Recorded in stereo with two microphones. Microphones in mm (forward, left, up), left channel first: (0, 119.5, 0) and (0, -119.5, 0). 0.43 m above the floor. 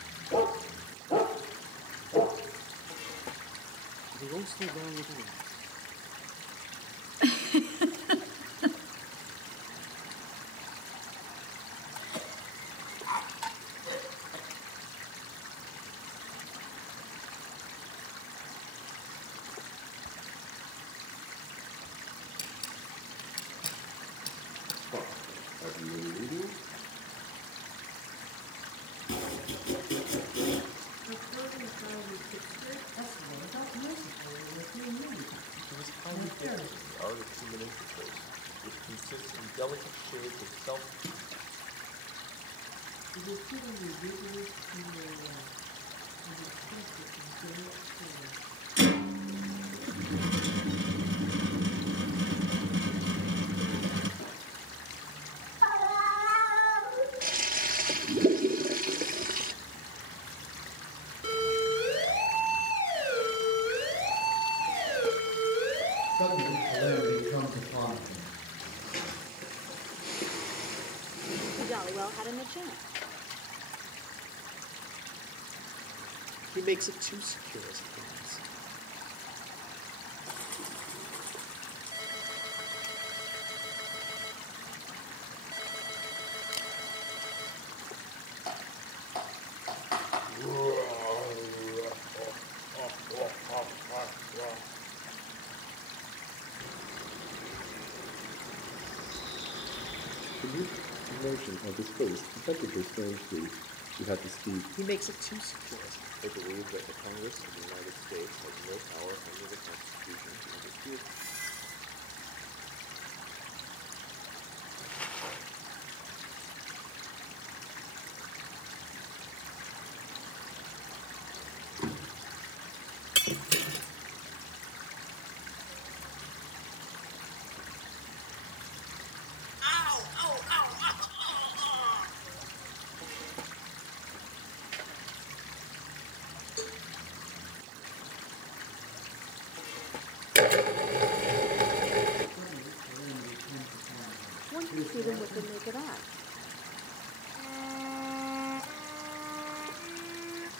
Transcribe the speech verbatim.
The also down with me. Have you been reading? The clothing style was pictured as well about musically with your music. It was highly fitted to the art of human intercourse, which consists in delicate shades of self. It is given the rigorous female life, and is tested in great experience. Suddenly, calamity comes upon him. He jolly well had him a chance. He makes it too secure as it is. The youthful motion of his face affected her strangely. She had to speak. He makes it too secure. They believe that the Congress of the United States has no power under the Constitution to interfere. One can see them with the naked eye.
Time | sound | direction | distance
0.3 | a dog barking | 25° left (ahead or behind) | 4 m
4.1 | a man speaking | 20° right (ahead or behind) | 0.8 m
7.2 | a giggle | 70° right (ahead or behind) | 1.0 m
12.0 | a cough | 15° left (ahead or behind) | 4.5 m
13.4 | dishes clattering | centre (ahead or behind) | 2 m
20.0 | a whoosh | 45° right (ahead or behind) | 1.7 m
22.4 | a camera shutter | 20° left (ahead or behind) | 4 m
24.9 | a man speaking | 15° left (ahead or behind) | 8 m
29.1 | chopping | 60° left (ahead or behind) | 4.5 m
31.1 | a woman speaking | 55° left (ahead or behind) | 7.5 m
33.0 | a man speaking | 60° left (ahead or behind) | 3 m
35.7 | a man speaking | 20° left (ahead or behind) | 2 m
41.0 | crushing | 15° left (ahead or behind) | 9 m
43.1 | a woman speaking | 65° left (ahead or behind) | 5 m
48.8 | a rattle | 55° right (ahead or behind) | 2 m
54.2 | a door slam | 85° left | 7 m
55.6 | a scream | 55° right (ahead or behind) | 3 m
57.2 | a toilet flushing | 35° right (ahead or behind) | 0.7 m
61.2 | a siren | 75° left (ahead or behind) | 3.5 m
66.2 | a man speaking | 80° left | 10 m
68.6 | breathing | 35° left (ahead or behind) | 7 m
71.6 | a woman speaking | 5° right (ahead or behind) | 0.9 m
76.5 | a man speaking | 35° right (ahead or behind) | 1.2 m
80.3 | a bird | 5° left (ahead or behind) | 3 m
81.9 | a ringtone | 15° right (ahead or behind) | 4 m
86.5 | a camera shutter | 60° left (ahead or behind) | 3 m
88.5 | typing on a keyboard | 35° left (ahead or behind) | 9.5 m
90.3 | laughter | 40° left (ahead or behind) | 1.8 m
96.6 | a bird | 50° left (ahead or behind) | 5 m
100.4 | a man speaking | 30° left (ahead or behind) | 1.4 m
104.8 | a man speaking | 40° left (ahead or behind) | 1.0 m
106.2 | a man speaking | 35° right (ahead or behind) | 1.0 m
111.1 | a squeak | 55° right (ahead or behind) | 2.5 m
114.8 | crumpling | 5° left (ahead or behind) | 0.6 m
121.8 | a door slam | 15° right (ahead or behind) | 3 m
123.2 | breaking glass | 80° right | 1.5 m
129.6 | a shout | 55° right (ahead or behind) | 1.7 m
136.6 | a cowbell | 75° left (ahead or behind) | 1.7 m
140.3 | a drill | 35° right (ahead or behind) | 1.6 m
142.4 | a man speaking | 65° left (ahead or behind) | 6.5 m
144.5 | a woman speaking | 15° left (ahead or behind) | 0.9 m
147.4 | a violin | 10° right (ahead or behind) | 0.6 m